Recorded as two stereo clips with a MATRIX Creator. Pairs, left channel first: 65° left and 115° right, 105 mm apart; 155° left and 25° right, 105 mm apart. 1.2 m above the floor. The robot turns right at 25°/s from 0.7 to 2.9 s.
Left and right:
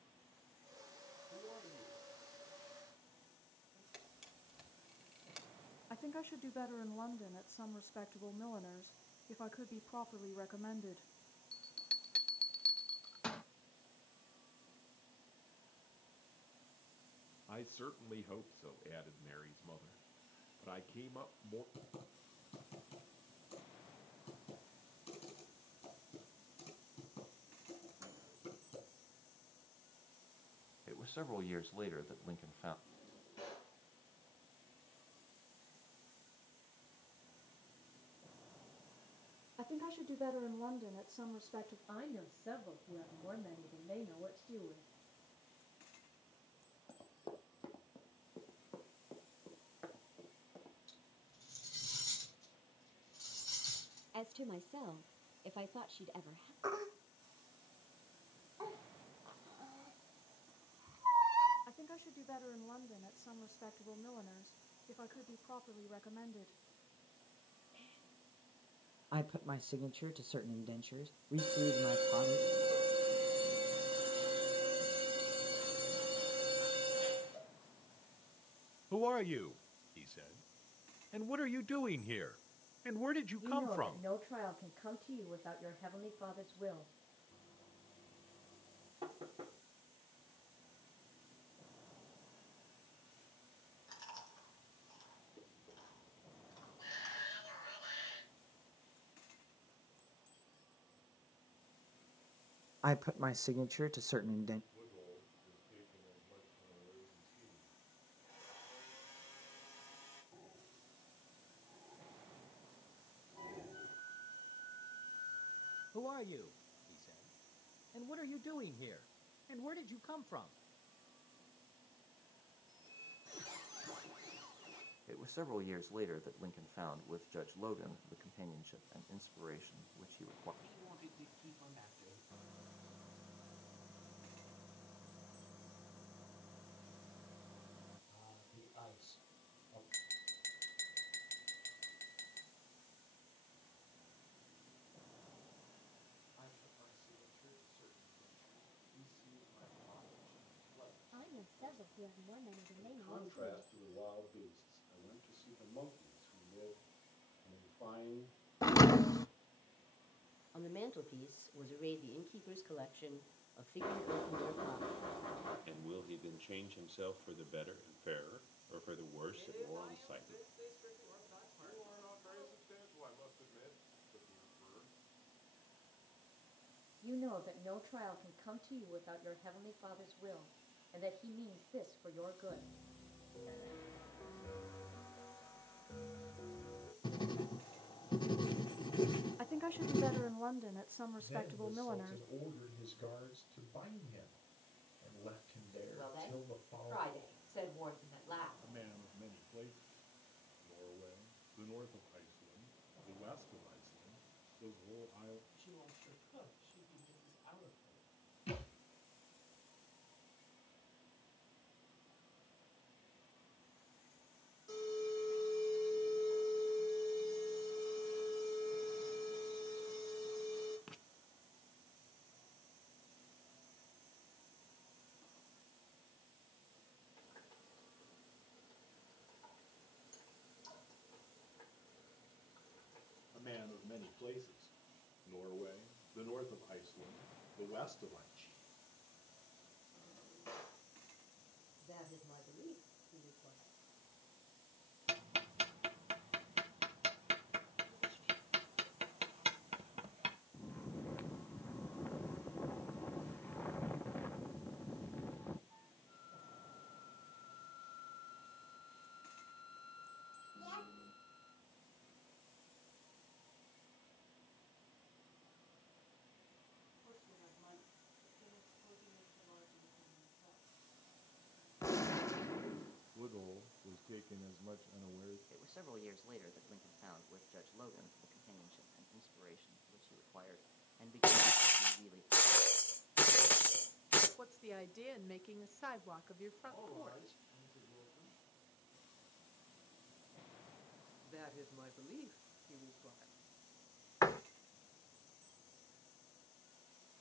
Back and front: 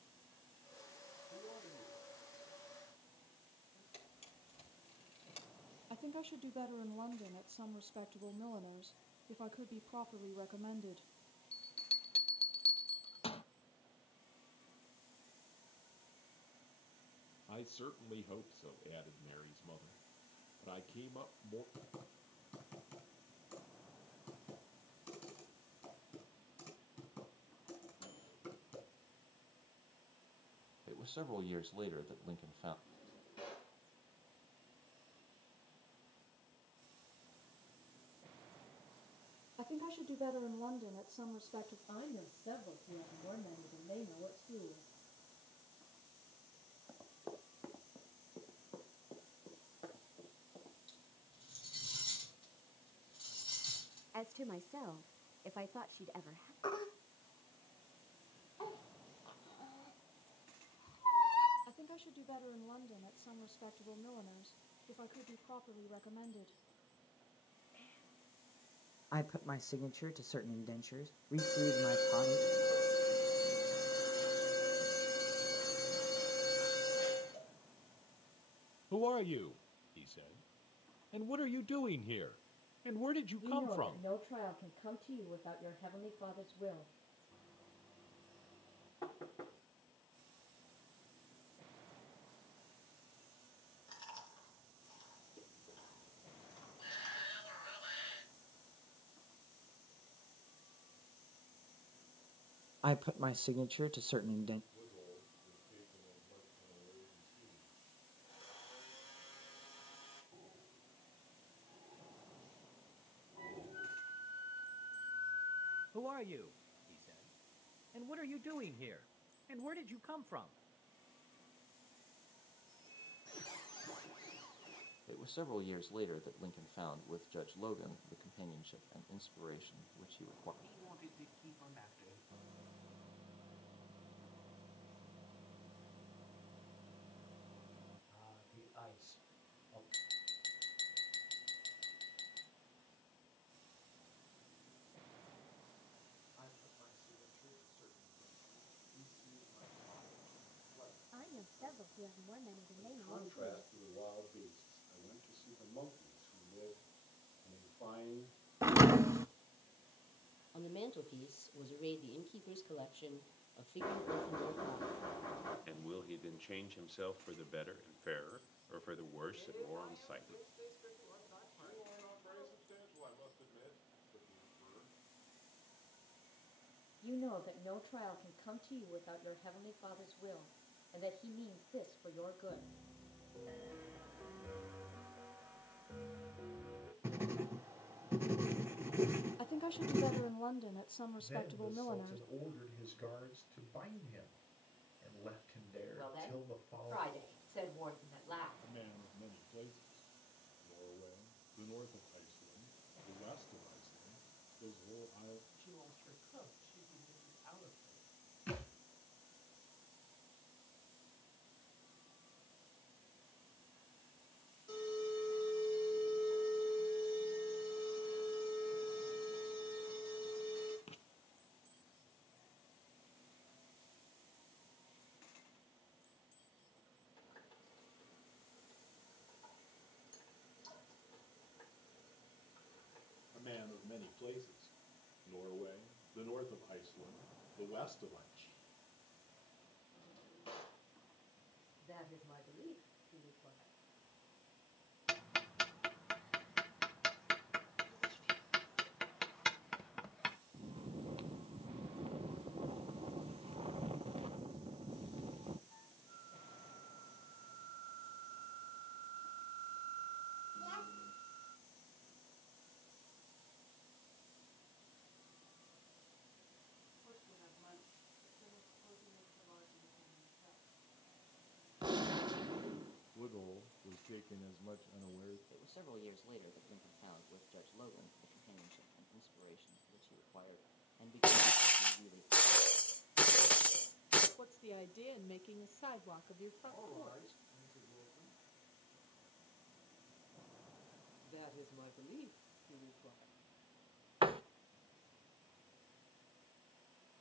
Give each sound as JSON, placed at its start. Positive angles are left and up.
{"t": 1.3, "sound": "a man speaking", "azimuth_deg": 150, "distance_m": 2.5}
{"t": 3.9, "sound": "a camera shutter", "azimuth_deg": 160, "distance_m": 3.5}
{"t": 5.9, "sound": "a woman speaking", "azimuth_deg": 0, "distance_m": 0.7}
{"t": 11.5, "sound": "a bell", "azimuth_deg": 145, "distance_m": 0.7}
{"t": 17.5, "sound": "a man speaking", "azimuth_deg": 140, "distance_m": 1.0}
{"t": 21.7, "sound": "typing on a keyboard", "azimuth_deg": 85, "distance_m": 5.0}
{"t": 28.0, "sound": "a microwave", "azimuth_deg": -170, "distance_m": 1.6}
{"t": 30.9, "sound": "a man speaking", "azimuth_deg": -5, "distance_m": 1.1}
{"t": 32.9, "sound": "a drawer", "azimuth_deg": 115, "distance_m": 8.5}
{"t": 39.6, "sound": "a woman speaking", "azimuth_deg": -60, "distance_m": 1.4}
{"t": 41.9, "sound": "a woman speaking", "azimuth_deg": 155, "distance_m": 1.9}
{"t": 46.9, "sound": "running footsteps", "azimuth_deg": 60, "distance_m": 2.0}
{"t": 50.9, "sound": "cutlery clinking", "azimuth_deg": 125, "distance_m": 4.0}
{"t": 54.1, "sound": "a woman speaking", "azimuth_deg": -85, "distance_m": 0.5}
{"t": 56.6, "sound": "a baby crying", "azimuth_deg": -165, "distance_m": 1.6}
{"t": 61.7, "sound": "a woman speaking", "azimuth_deg": 130, "distance_m": 1.2}
{"t": 67.7, "sound": "whispering", "azimuth_deg": -130, "distance_m": 1.2}
{"t": 69.1, "sound": "a man speaking", "azimuth_deg": -145, "distance_m": 0.7}
{"t": 71.4, "sound": "an alarm", "azimuth_deg": -145, "distance_m": 2.0}
{"t": 77.3, "sound": "a cowbell", "azimuth_deg": 145, "distance_m": 2.0}
{"t": 78.9, "sound": "a man speaking", "azimuth_deg": 145, "distance_m": 0.5}
{"t": 83.4, "sound": "a woman speaking", "azimuth_deg": 155, "distance_m": 2.0}
{"t": 87.3, "sound": "a microwave", "azimuth_deg": 80, "distance_m": 3.5}
{"t": 89.0, "sound": "knocking", "azimuth_deg": -150, "distance_m": 2.5}
{"t": 93.9, "sound": "chewing", "azimuth_deg": 115, "distance_m": 4.5}
{"t": 96.8, "sound": "a shout", "azimuth_deg": 120, "distance_m": 7.5}
{"t": 102.8, "sound": "a man speaking", "azimuth_deg": -55, "distance_m": 0.5}
{"t": 104.7, "sound": "a man speaking", "azimuth_deg": 145, "distance_m": 4.5}
{"t": 108.2, "sound": "a blender", "azimuth_deg": 130, "distance_m": 6.0}
{"t": 110.3, "sound": "breathing", "azimuth_deg": -40, "distance_m": 1.4}
{"t": 113.4, "sound": "a flute", "azimuth_deg": 115, "distance_m": 8.5}
{"t": 115.9, "sound": "a man speaking", "azimuth_deg": 35, "distance_m": 0.7}
{"t": 122.7, "sound": "a squeak", "azimuth_deg": -160, "distance_m": 3.0}
{"t": 125.1, "sound": "a man speaking", "azimuth_deg": -175, "distance_m": 0.9}
{"t": 130.6, "sound": "a man speaking", "azimuth_deg": -130, "distance_m": 3.0}
{"t": 132.3, "sound": "a microwave", "azimuth_deg": -40, "distance_m": 0.6}
{"t": 138.1, "sound": "a man speaking", "azimuth_deg": 90, "distance_m": 5.5}
{"t": 139.9, "sound": "tapping", "azimuth_deg": 130, "distance_m": 1.5}
{"t": 146.4, "sound": "a man speaking", "azimuth_deg": 105, "distance_m": 6.5}
{"t": 151.1, "sound": "a woman speaking", "azimuth_deg": -95, "distance_m": 1.3}
{"t": 152.8, "sound": "a man speaking", "azimuth_deg": 120, "distance_m": 6.5}
{"t": 158.6, "sound": "a thud", "azimuth_deg": 25, "distance_m": 0.6}
{"t": 160.5, "sound": "a woman speaking", "azimuth_deg": 140, "distance_m": 1.7}
{"t": 163.8, "sound": "knocking", "azimuth_deg": 105, "distance_m": 4.0}
{"t": 165.7, "sound": "a man speaking", "azimuth_deg": -115, "distance_m": 1.5}
{"t": 169.3, "sound": "a man speaking", "azimuth_deg": -145, "distance_m": 4.5}
{"t": 171.6, "sound": "a man speaking", "azimuth_deg": 135, "distance_m": 5.0}
{"t": 177.0, "sound": "a woman speaking", "azimuth_deg": -165, "distance_m": 2.5}
{"t": 182.5, "sound": "a piano", "azimuth_deg": 30, "distance_m": 0.8}
{"t": 187.0, "sound": "writing", "azimuth_deg": 40, "distance_m": 1.1}
{"t": 189.4, "sound": "a woman speaking", "azimuth_deg": 180, "distance_m": 0.9}
{"t": 191.2, "sound": "a man speaking", "azimuth_deg": 85, "distance_m": 6.5}
{"t": 196.0, "sound": "a woman speaking", "azimuth_deg": 120, "distance_m": 7.5}
{"t": 198.6, "sound": "a man speaking", "azimuth_deg": 180, "distance_m": 2.5}
{"t": 205.5, "sound": "a woman speaking", "azimuth_deg": 90, "distance_m": 7.0}
{"t": 208.5, "sound": "a thud", "azimuth_deg": 85, "distance_m": 5.5}
{"t": 214.7, "sound": "an alarm", "azimuth_deg": 120, "distance_m": 4.0}
{"t": 220.9, "sound": "writing", "azimuth_deg": 155, "distance_m": 0.9}
{"t": 227.2, "sound": "a running tap", "azimuth_deg": 115, "distance_m": 4.5}
{"t": 233.3, "sound": "a man speaking", "azimuth_deg": 125, "distance_m": 3.5}
{"t": 238.3, "sound": "whispering", "azimuth_deg": 160, "distance_m": 3.5}
{"t": 239.9, "sound": "a drawer", "azimuth_deg": 130, "distance_m": 3.0}
{"t": 241.8, "sound": "a woman speaking", "azimuth_deg": 85, "distance_m": 9.0}
{"t": 245.1, "sound": "ticking", "azimuth_deg": -120, "distance_m": 1.0}
{"t": 250.5, "sound": "snoring", "azimuth_deg": -5, "distance_m": 0.6}
{"t": 255.7, "sound": "a flute", "azimuth_deg": 95, "distance_m": 5.5}
{"t": 260.6, "sound": "a child speaking", "azimuth_deg": 110, "distance_m": 8.5}
{"t": 267.0, "sound": "a woman speaking", "azimuth_deg": 115, "distance_m": 9.0}
{"t": 271.8, "sound": "a gunshot", "azimuth_deg": 10, "distance_m": 0.8}
{"t": 273.1, "sound": "a man speaking", "azimuth_deg": -160, "distance_m": 0.8}
{"t": 275.5, "sound": "a man speaking", "azimuth_deg": 165, "distance_m": 1.4}
{"t": 281.2, "sound": "breaking glass", "azimuth_deg": 105, "distance_m": 0.9}
{"t": 284.4, "sound": "a woman speaking", "azimuth_deg": 160, "distance_m": 0.9}
{"t": 286.7, "sound": "a man speaking", "azimuth_deg": 115, "distance_m": 2.5}
{"t": 291.2, "sound": "a woman speaking", "azimuth_deg": 170, "distance_m": 1.6}
{"t": 294.2, "sound": "a door slam", "azimuth_deg": 10, "distance_m": 0.9}